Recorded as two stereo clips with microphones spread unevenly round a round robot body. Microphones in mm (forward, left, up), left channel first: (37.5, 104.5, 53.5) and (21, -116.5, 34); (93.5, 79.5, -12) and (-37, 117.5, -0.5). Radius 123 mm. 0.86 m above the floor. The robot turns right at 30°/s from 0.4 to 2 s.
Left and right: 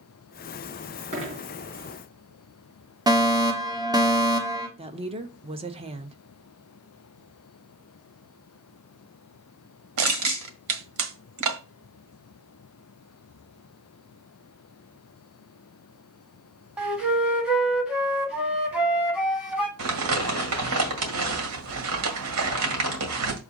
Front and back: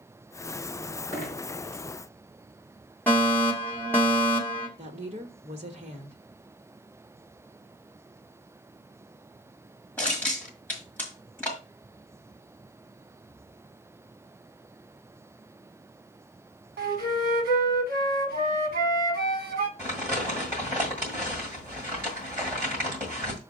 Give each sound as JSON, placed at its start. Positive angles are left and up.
{"t": 1.1, "sound": "a dropped coin", "azimuth_deg": -160, "distance_m": 3.5}
{"t": 3.1, "sound": "a fire alarm", "azimuth_deg": -65, "distance_m": 1.6}
{"t": 4.8, "sound": "a woman speaking", "azimuth_deg": -150, "distance_m": 1.0}
{"t": 10.0, "sound": "crushing", "azimuth_deg": -100, "distance_m": 1.5}
{"t": 16.8, "sound": "a flute", "azimuth_deg": 180, "distance_m": 1.2}
{"t": 19.8, "sound": "crumpling", "azimuth_deg": -120, "distance_m": 1.9}